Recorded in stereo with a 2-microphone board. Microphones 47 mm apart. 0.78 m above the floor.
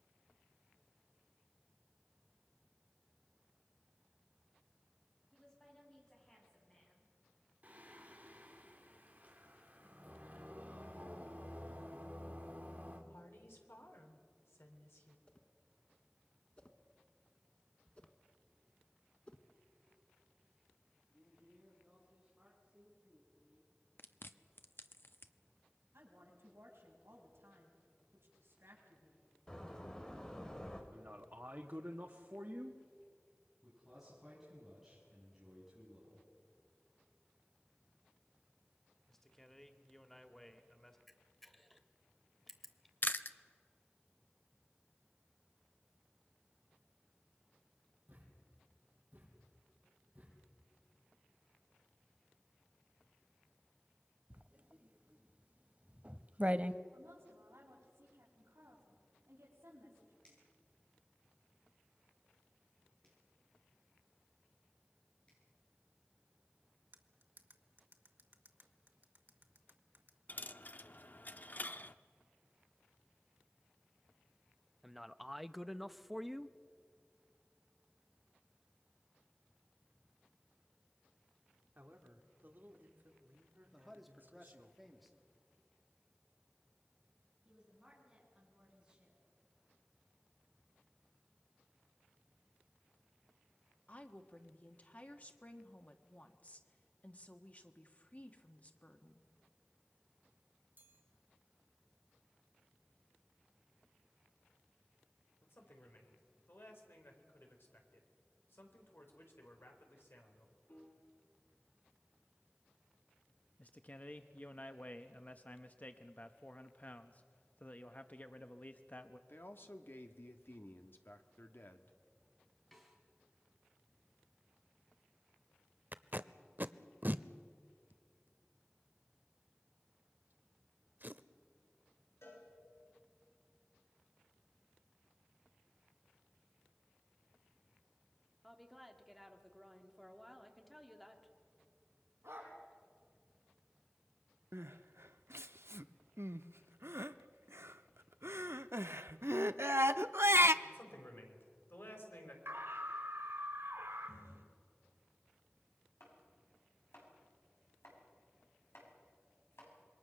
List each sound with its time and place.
5.3 s a woman speaking: 15° left (ahead or behind), 7 m; by 7.1 s 25° left (ahead or behind), 8.5 m
7.6 s singing: 40° right (ahead or behind), 2.5 m
13.1 s a woman speaking: 75° left (ahead or behind), 3 m
15.3 s a whoosh: 25° left (ahead or behind), 1.4 m
21.1 s a man speaking: 20° right (ahead or behind), 6.5 m
24.0 s chewing: 55° left (ahead or behind), 0.8 m
25.9 s a woman speaking: 60° right (ahead or behind), 6.5 m
29.5 s a door slam: 15° left (ahead or behind), 2.5 m
30.9 s a man speaking: 50° right (ahead or behind), 1.1 m
33.6 s a man speaking: 5° right (ahead or behind), 8 m
39.1 s a man speaking: 10° left (ahead or behind), 1.8 m
41.1 s a camera shutter: 5° left (ahead or behind), 1.3 m
43.0 s chewing: 50° left (ahead or behind), 0.7 m
48.1 s a thud: 40° right (ahead or behind), 8.5 m
54.3 s writing: 30° right (ahead or behind), 0.6 m
56.9 s a woman speaking: 80° right, 5 m
60.2 s a finger snap: 25° left (ahead or behind), 9.5 m
66.9 s cutlery clinking: 55° right (ahead or behind), 1.2 m
70.3 s a dropped coin: 45° left (ahead or behind), 0.6 m
74.8 s a man speaking: centre (ahead or behind), 0.6 m
81.8 s a man speaking: 50° right (ahead or behind), 2 m
83.7 s a man speaking: centre (ahead or behind), 1.9 m
87.5 s a woman speaking: 15° right (ahead or behind), 7 m
93.9 s a woman speaking: 35° left (ahead or behind), 1.4 m
100.8 s a chime: 45° right (ahead or behind), 2.5 m
105.4 s a man speaking: 60° left (ahead or behind), 3.5 m
110.7 s a piano: 45° left (ahead or behind), 3.5 m
113.6 s a man speaking: 35° left (ahead or behind), 0.8 m
119.3 s a man speaking: 55° left (ahead or behind), 1.4 m
122.7 s a snare drum: 5° left (ahead or behind), 4 m
125.9 s tape being pulled: 45° right (ahead or behind), 0.6 m
132.2 s a cowbell: 85° left, 9 m
138.4 s a woman speaking: centre (ahead or behind), 2.0 m
142.2 s a dog barking: 75° right (ahead or behind), 7 m
144.5 s crying: 70° right (ahead or behind), 0.6 m
150.6 s a man speaking: 60° left (ahead or behind), 4.5 m
152.4 s a scream: 65° right (ahead or behind), 3 m
156.0 s chopping: 65° left (ahead or behind), 5.5 m